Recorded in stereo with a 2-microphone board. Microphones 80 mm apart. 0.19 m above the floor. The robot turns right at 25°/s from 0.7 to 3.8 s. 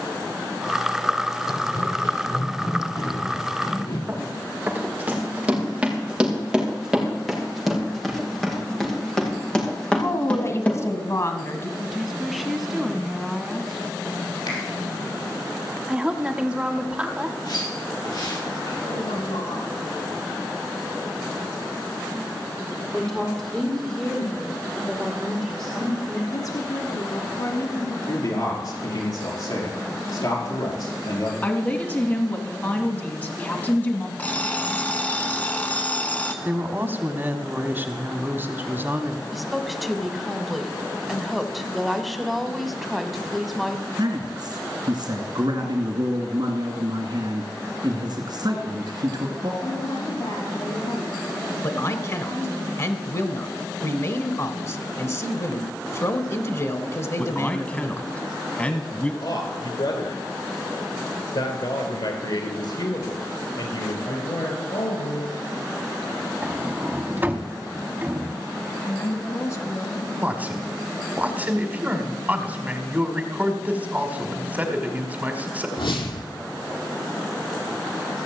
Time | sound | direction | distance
1.5 | running footsteps | 35° left (ahead or behind) | 2 m
4.1 | running footsteps | 25° right (ahead or behind) | 5 m
9.9 | a woman speaking | 40° left (ahead or behind) | 2.0 m
11.8 | a woman speaking | centre (ahead or behind) | 1.3 m
14.5 | a finger snap | 70° left (ahead or behind) | 5 m
15.9 | a woman speaking | 15° right (ahead or behind) | 1.3 m
17.5 | a splash | 70° left (ahead or behind) | 7 m
18.9 | a woman speaking | 80° left | 7.5 m
22.9 | a woman speaking | 5° left (ahead or behind) | 5.5 m
26.3 | a woman speaking | 50° left (ahead or behind) | 1.4 m
28.1 | a man speaking | 55° left (ahead or behind) | 5 m
31.4 | a woman speaking | 20° left (ahead or behind) | 2 m
34.2 | an alarm clock | 20° left (ahead or behind) | 1.2 m
36.5 | a woman speaking | 25° right (ahead or behind) | 1.2 m
39.3 | a woman speaking | centre (ahead or behind) | 1.0 m
44.0 | a man speaking | 60° right (ahead or behind) | 2.5 m
49.6 | a woman speaking | 60° left (ahead or behind) | 6 m
51.6 | a man speaking | 40° left (ahead or behind) | 1.4 m
57.2 | a man speaking | 15° left (ahead or behind) | 1.4 m
59.2 | a man speaking | 70° left (ahead or behind) | 4 m
64.0 | a man speaking | 70° left (ahead or behind) | 4.5 m
66.4 | a sliding door | 25° right (ahead or behind) | 1.0 m
68.8 | a woman speaking | 40° left (ahead or behind) | 2.0 m
70.2 | a man speaking | 20° right (ahead or behind) | 1.5 m
75.8 | a whoosh | 80° left | 1.8 m